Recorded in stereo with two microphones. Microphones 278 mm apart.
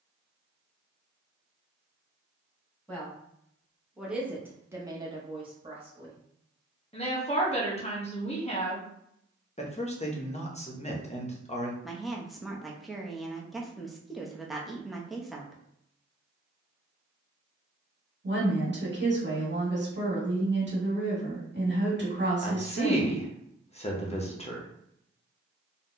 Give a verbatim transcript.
Well, what is it? Demanded a voice brusquely. And they have far better times than we have. At first, they do not submit and are in. My hands smart like fury, and I guess the mosquitoes have about eaten my face up. One man took his way along a spur leading into the river, in hope to cross I with safety. see, said the visitor.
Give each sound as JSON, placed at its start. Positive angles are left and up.
{"t": 2.9, "sound": "a woman speaking", "side_deg": 5, "distance_m": 1.4}
{"t": 6.9, "sound": "a woman speaking", "side_deg": 25, "distance_m": 1.1}
{"t": 9.6, "sound": "a man speaking", "side_deg": 25, "distance_m": 0.7}
{"t": 11.8, "sound": "a woman speaking", "side_deg": 0, "distance_m": 0.6}
{"t": 18.2, "sound": "a woman speaking", "side_deg": -40, "distance_m": 2.0}
{"t": 22.4, "sound": "a woman speaking", "side_deg": 25, "distance_m": 0.7}